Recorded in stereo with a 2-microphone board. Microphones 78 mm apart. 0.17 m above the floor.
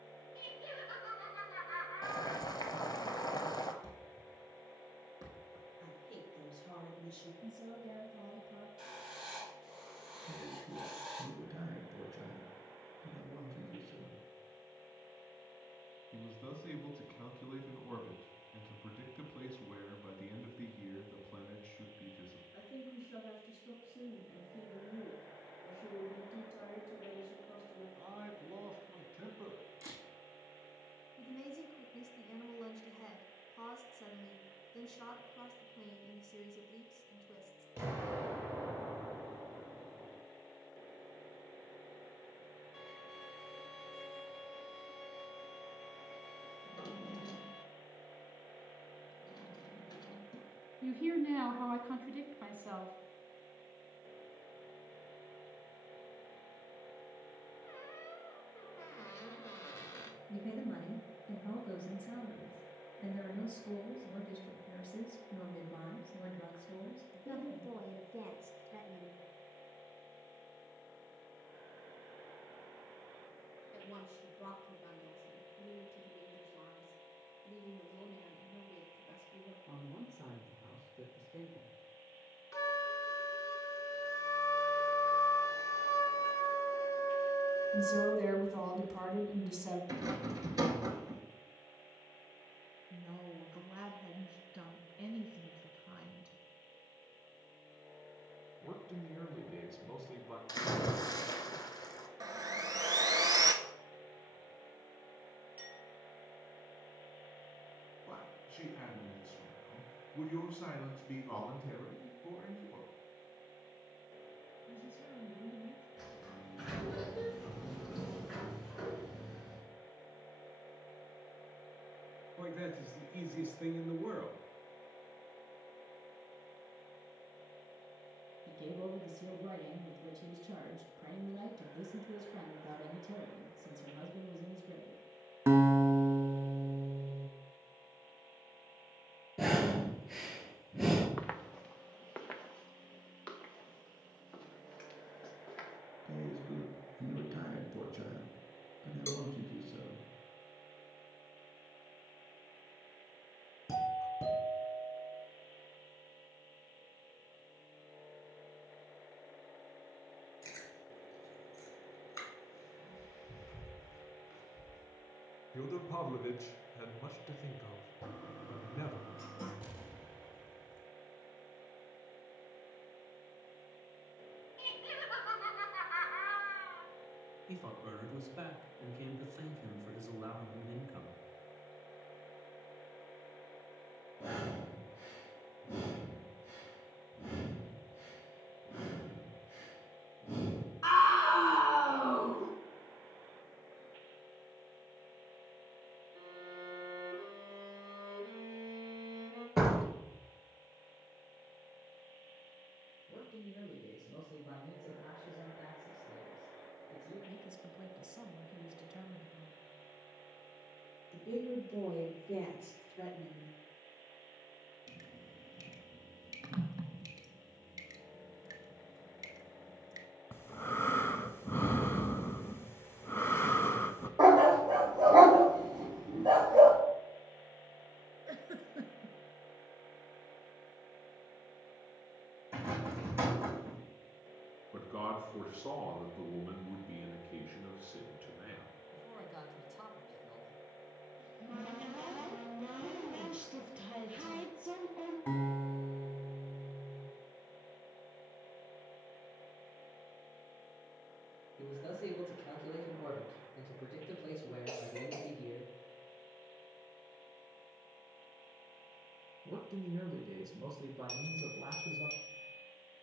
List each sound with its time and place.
0.3 s laughter: 30° left (ahead or behind), 3.5 m; by 2.6 s 60° left (ahead or behind), 2.5 m
2.0 s boiling: 65° left (ahead or behind), 0.9 m
3.8 s a thud: 45° right (ahead or behind), 2.5 m
5.8 s a woman speaking: 15° left (ahead or behind), 3.5 m
7.4 s a woman speaking: 60° right (ahead or behind), 2.0 m
8.8 s writing: 5° right (ahead or behind), 2.5 m
10.2 s a man speaking: 45° right (ahead or behind), 2.5 m
16.1 s a man speaking: 5° left (ahead or behind), 1.8 m
22.5 s a woman speaking: 35° left (ahead or behind), 2 m
28.0 s a man speaking: 15° right (ahead or behind), 1.5 m
29.8 s a camera shutter: 40° right (ahead or behind), 2.5 m
31.2 s a woman speaking: 10° left (ahead or behind), 1.4 m
37.8 s an explosion: 35° right (ahead or behind), 3 m
42.7 s a violin: 5° right (ahead or behind), 0.8 m
46.6 s a drawer: 70° left (ahead or behind), 1.3 m
50.8 s a woman speaking: 25° right (ahead or behind), 1.1 m
57.6 s a squeak: 35° left (ahead or behind), 1.4 m
60.3 s a woman speaking: 20° left (ahead or behind), 2.5 m
67.1 s a woman speaking: 35° right (ahead or behind), 1.3 m
73.7 s a woman speaking: 35° left (ahead or behind), 3 m
79.7 s a man speaking: 35° right (ahead or behind), 2.5 m
82.5 s a flute: 45° left (ahead or behind), 0.7 m
87.7 s a woman speaking: 5° right (ahead or behind), 1.6 m
89.9 s a rattle: 55° right (ahead or behind), 1.4 m
92.9 s a woman speaking: 15° right (ahead or behind), 1.9 m
98.6 s a man speaking: centre (ahead or behind), 1.1 m
100.5 s a splash: 60° left (ahead or behind), 1.0 m
102.2 s sawing: 55° right (ahead or behind), 0.7 m
105.6 s a clink: 20° right (ahead or behind), 2.5 m
108.1 s a man speaking: 15° left (ahead or behind), 1.3 m
114.7 s a woman speaking: 20° right (ahead or behind), 2 m
116.0 s a sliding door: centre (ahead or behind), 2.5 m
122.4 s a man speaking: 25° right (ahead or behind), 1.2 m
128.5 s a man speaking: 55° right (ahead or behind), 2 m
135.5 s a guitar: 35° right (ahead or behind), 0.6 m
139.4 s breathing: centre (ahead or behind), 1.4 m
141.2 s footsteps: 20° left (ahead or behind), 0.7 m; by 145.8 s 15° left (ahead or behind), 4 m
146.1 s a man speaking: 50° right (ahead or behind), 2 m
149.1 s a cowbell: 35° left (ahead or behind), 0.6 m
153.7 s a doorbell: 40° left (ahead or behind), 3 m
160.4 s chewing: 40° left (ahead or behind), 2 m
165.5 s a man speaking: 40° left (ahead or behind), 1.3 m
168.0 s a toilet flushing: 40° left (ahead or behind), 4 m
169.6 s an explosion: 20° right (ahead or behind), 1.1 m
174.6 s laughter: 25° left (ahead or behind), 1.7 m
177.5 s a man speaking: 40° right (ahead or behind), 1.4 m
184.2 s breathing: 35° left (ahead or behind), 3.5 m
190.8 s a scream: 45° left (ahead or behind), 2.5 m
196.2 s a violin: 65° right (ahead or behind), 1.4 m
199.6 s a door slam: 5° right (ahead or behind), 2 m
203.1 s a man speaking: 50° left (ahead or behind), 2 m
207.3 s a woman speaking: 15° right (ahead or behind), 1.3 m
211.1 s a woman speaking: 35° left (ahead or behind), 3.5 m
214.9 s dripping: 55° right (ahead or behind), 0.9 m
220.3 s breathing: 30° left (ahead or behind), 0.5 m
224.2 s a dog barking: 60° right (ahead or behind), 2 m
228.3 s a giggle: 55° right (ahead or behind), 0.6 m
232.5 s a rattle: 30° right (ahead or behind), 3 m
234.7 s a man speaking: 25° right (ahead or behind), 2 m
238.9 s a man speaking: 5° right (ahead or behind), 1.2 m
241.2 s a cupboard door: 15° right (ahead or behind), 1.3 m
245.3 s a guitar: 20° left (ahead or behind), 1.7 m
251.6 s a man speaking: 35° left (ahead or behind), 4 m
254.7 s a cough: 15° left (ahead or behind), 2.0 m
259.4 s a man speaking: 60° right (ahead or behind), 2.5 m
261.1 s a bell: 10° left (ahead or behind), 2.5 m